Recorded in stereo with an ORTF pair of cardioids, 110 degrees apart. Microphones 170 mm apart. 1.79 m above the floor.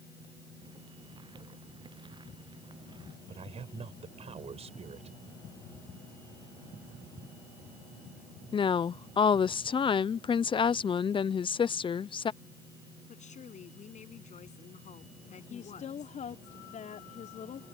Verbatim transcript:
But I have not the power, Spirit. Now, all this time, Prince Asmund and his sister sat. But surely we may rejoice in the hope that he, he still hoped that his little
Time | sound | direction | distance
0.6 | footsteps | 25° right | ?
3.3 | a man speaking | 35° right | ?
8.5 | a woman speaking | 30° left | ?
13.1 | a woman speaking | 45° left | ?
15.5 | a woman speaking | 45° left | ?